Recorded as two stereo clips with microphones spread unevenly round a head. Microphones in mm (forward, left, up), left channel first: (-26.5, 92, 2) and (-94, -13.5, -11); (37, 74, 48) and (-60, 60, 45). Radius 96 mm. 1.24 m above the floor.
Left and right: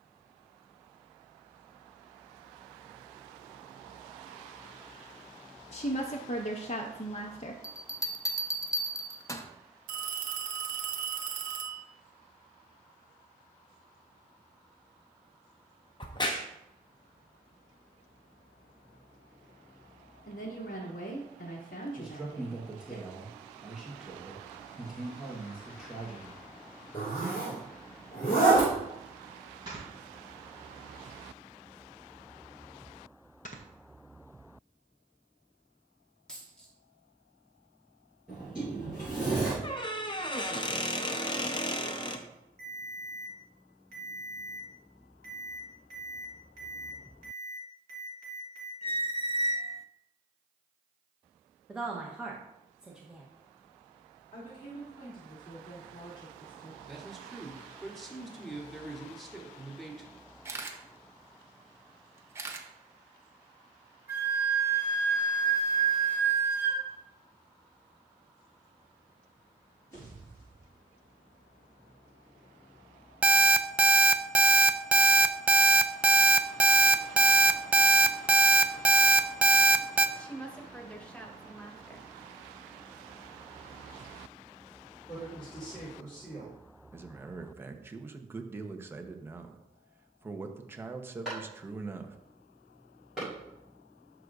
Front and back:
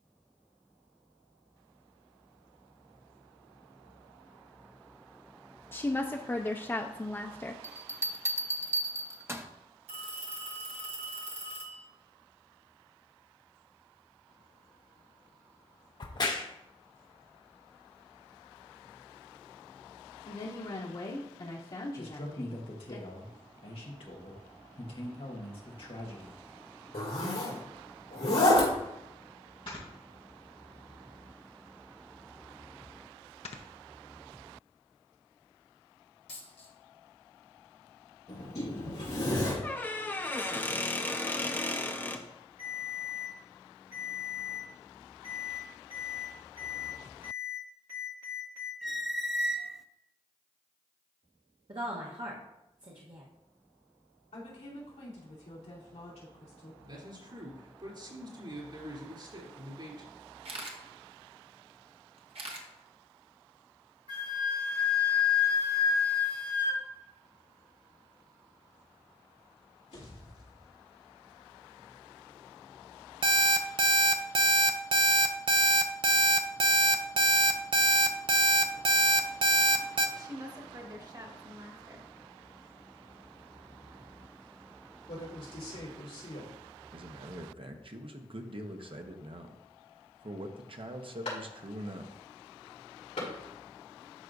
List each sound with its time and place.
5.7 s a woman speaking: 70° left, 0.6 m
7.6 s a bell: 125° left, 0.9 m
9.9 s a phone ringing: 130° right, 0.9 m
16.0 s a crack: 25° left, 0.7 m
20.3 s a woman speaking: 50° left, 0.9 m
22.0 s a man speaking: 35° right, 1.3 m
26.9 s a zipper: 10° right, 3.5 m
29.7 s snoring: 55° right, 2.5 m
33.5 s snoring: 15° left, 0.7 m
36.3 s a dropped coin: 20° right, 0.9 m
38.3 s a sliding door: 35° right, 3.5 m
39.6 s a squeak: 70° left, 0.7 m
42.6 s a ringtone: 100° right, 2.5 m
48.8 s a squeak: 100° left, 0.5 m
51.7 s a woman speaking: 155° left, 1.2 m
54.3 s a woman speaking: 10° right, 3 m
56.8 s a man speaking: 150° left, 3 m
60.5 s a camera shutter: 165° left, 1.2 m
64.1 s a flute: 45° right, 1.5 m
69.9 s a pop: 15° right, 3.5 m
73.2 s an alarm clock: 155° left, 0.6 m
80.2 s a woman speaking: 140° left, 1.6 m
85.1 s a woman speaking: 25° right, 4 m
86.9 s a man speaking: 170° left, 0.9 m
91.2 s a clap: 35° right, 4 m